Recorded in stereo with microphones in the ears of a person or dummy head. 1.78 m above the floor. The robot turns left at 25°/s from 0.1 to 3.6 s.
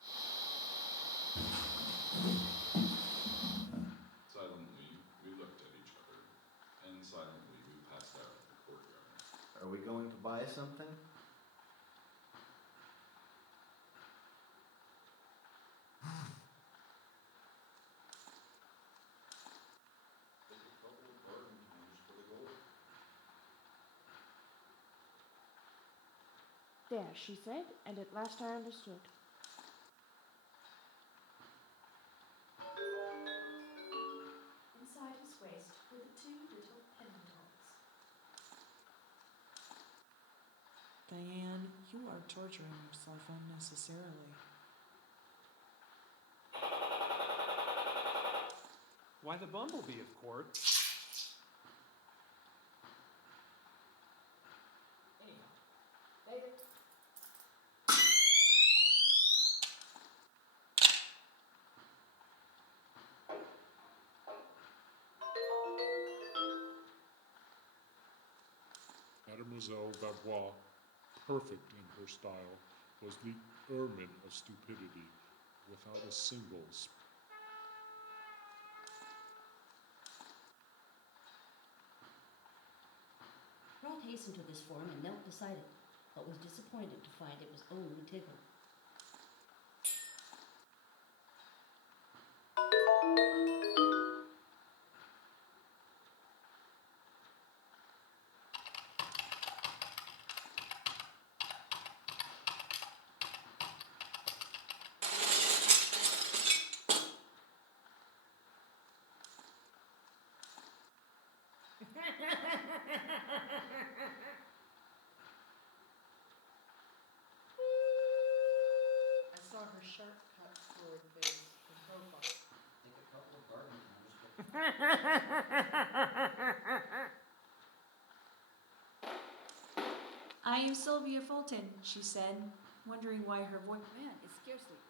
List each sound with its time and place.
1.4 s footsteps: 70° right (ahead or behind), 5.5 m; by 3.9 s 5° left (ahead or behind), 4.5 m
4.3 s a man speaking: 70° right (ahead or behind), 5.5 m
9.6 s a man speaking: 20° right (ahead or behind), 1.8 m
16.0 s a phone buzzing: 60° left (ahead or behind), 0.7 m
20.5 s a man speaking: 50° right (ahead or behind), 5.5 m
26.9 s a woman speaking: centre (ahead or behind), 0.6 m
32.6 s a ringtone: 75° right (ahead or behind), 5 m
34.7 s a woman speaking: 20° left (ahead or behind), 4 m
41.1 s a woman speaking: 45° right (ahead or behind), 0.8 m
46.5 s a gunshot: 25° right (ahead or behind), 5.5 m
49.2 s a man speaking: 15° right (ahead or behind), 0.8 m
50.5 s a splash: 75° right (ahead or behind), 4.5 m
55.2 s a man speaking: 20° right (ahead or behind), 3.5 m
56.6 s keys jangling: 70° right (ahead or behind), 2 m
57.9 s a camera shutter: 20° right (ahead or behind), 2.5 m
59.6 s a camera shutter: 30° right (ahead or behind), 0.9 m
63.3 s a snare drum: 25° right (ahead or behind), 6 m
65.2 s a ringtone: 35° right (ahead or behind), 4 m
69.3 s a man speaking: 45° right (ahead or behind), 0.8 m
75.9 s a cowbell: 40° right (ahead or behind), 7 m
77.3 s a trumpet: 45° right (ahead or behind), 2 m
83.8 s a woman speaking: 50° left (ahead or behind), 1.4 m
89.8 s a bell: 35° right (ahead or behind), 6.5 m
92.6 s a ringtone: 55° left (ahead or behind), 1.1 m
98.5 s typing on a keyboard: 30° left (ahead or behind), 1.6 m
105.0 s dishes clattering: 40° right (ahead or behind), 1.2 m
111.8 s laughter: 40° right (ahead or behind), 1.7 m
117.6 s a flute: 30° left (ahead or behind), 0.7 m
119.3 s a woman speaking: 40° right (ahead or behind), 2 m
121.2 s ticking: 5° left (ahead or behind), 0.7 m
122.8 s a man speaking: 85° right, 4.5 m
124.4 s laughter: 5° right (ahead or behind), 0.7 m
129.0 s a pop: centre (ahead or behind), 0.9 m
130.4 s a woman speaking: 75° right (ahead or behind), 1.2 m
133.9 s a woman speaking: 50° right (ahead or behind), 1.2 m